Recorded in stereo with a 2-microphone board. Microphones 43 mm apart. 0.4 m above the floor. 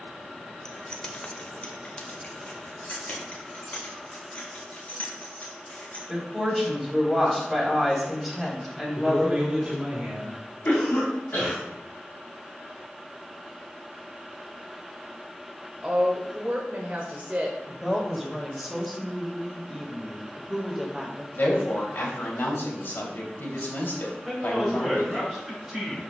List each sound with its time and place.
0.7 s keys jangling: 15° left (ahead or behind), 0.7 m; by 6.0 s 35° left (ahead or behind), 4 m
6.1 s a woman speaking: centre (ahead or behind), 2.5 m
8.9 s a man speaking: 25° right (ahead or behind), 1.6 m
10.7 s a cough: 50° left (ahead or behind), 3 m
15.8 s a woman speaking: 30° right (ahead or behind), 1.1 m
17.7 s a woman speaking: centre (ahead or behind), 1.6 m
21.3 s a woman speaking: 60° left (ahead or behind), 2 m
24.2 s a man speaking: 5° right (ahead or behind), 3.5 m